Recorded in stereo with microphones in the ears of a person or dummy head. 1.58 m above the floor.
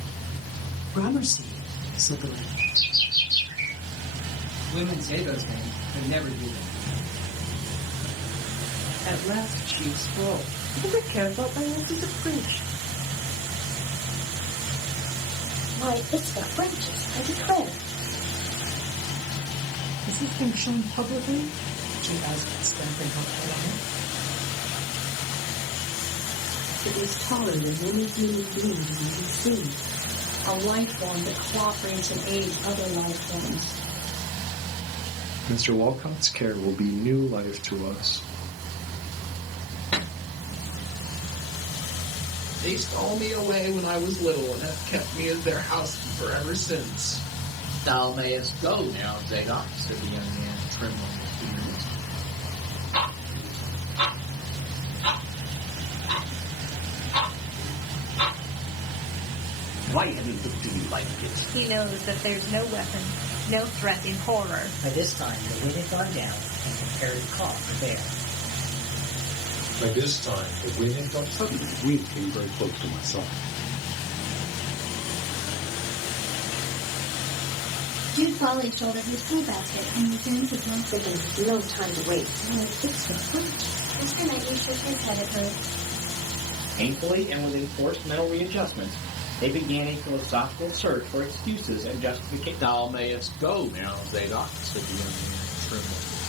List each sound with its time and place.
0.9 s a woman speaking: 60° left (ahead or behind), 0.9 m
2.6 s a bird: 20° right (ahead or behind), 1.1 m
4.7 s a man speaking: 65° right (ahead or behind), 1.9 m
9.1 s a woman speaking: 55° right (ahead or behind), 1.2 m
10.8 s a woman speaking: 15° right (ahead or behind), 0.6 m
15.8 s a woman speaking: 5° right (ahead or behind), 0.8 m
20.1 s a woman speaking: 45° right (ahead or behind), 0.7 m
26.9 s a woman speaking: 45° left (ahead or behind), 0.7 m
30.5 s a woman speaking: 50° right (ahead or behind), 1.5 m
35.5 s a man speaking: 55° right (ahead or behind), 0.6 m
39.9 s a thud: 5° left (ahead or behind), 1.1 m
42.6 s a man speaking: 65° right (ahead or behind), 1.9 m
47.9 s a man speaking: 85° right, 1.4 m
52.9 s ticking: 30° right (ahead or behind), 1.8 m
59.9 s a man speaking: 10° right (ahead or behind), 0.8 m
61.5 s a woman speaking: 15° right (ahead or behind), 0.6 m
64.8 s a man speaking: 45° right (ahead or behind), 1.0 m
69.8 s a man speaking: 30° right (ahead or behind), 1.4 m
71.3 s a man speaking: 35° left (ahead or behind), 0.5 m
78.1 s a woman speaking: 60° right (ahead or behind), 1.2 m
80.9 s a woman speaking: 25° right (ahead or behind), 0.8 m
82.4 s a woman speaking: 70° right (ahead or behind), 0.7 m
84.0 s a woman speaking: 80° right, 1.4 m
86.8 s a man speaking: 40° right (ahead or behind), 0.9 m
92.6 s a man speaking: 50° left (ahead or behind), 0.5 m